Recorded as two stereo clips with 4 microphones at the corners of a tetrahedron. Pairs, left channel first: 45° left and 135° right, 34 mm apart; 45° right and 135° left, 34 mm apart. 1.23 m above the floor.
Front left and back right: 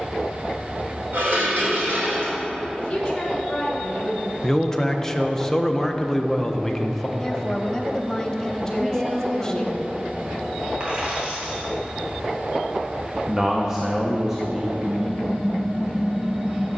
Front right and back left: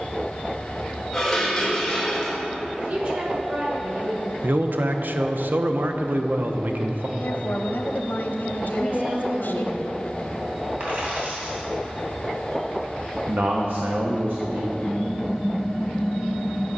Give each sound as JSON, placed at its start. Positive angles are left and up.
{"t": 1.1, "sound": "dishes clattering", "azimuth_deg": -130, "distance_m": 2.5}
{"t": 2.8, "sound": "a woman speaking", "azimuth_deg": 100, "distance_m": 1.6}
{"t": 4.4, "sound": "a man speaking", "azimuth_deg": 120, "distance_m": 0.6}
{"t": 7.2, "sound": "a woman speaking", "azimuth_deg": -30, "distance_m": 0.7}
{"t": 8.7, "sound": "a woman speaking", "azimuth_deg": 175, "distance_m": 3.0}
{"t": 10.8, "sound": "a dropped coin", "azimuth_deg": 165, "distance_m": 2.5}
{"t": 13.3, "sound": "a man speaking", "azimuth_deg": 150, "distance_m": 0.7}
{"t": 14.8, "sound": "typing on a keyboard", "azimuth_deg": -100, "distance_m": 1.9}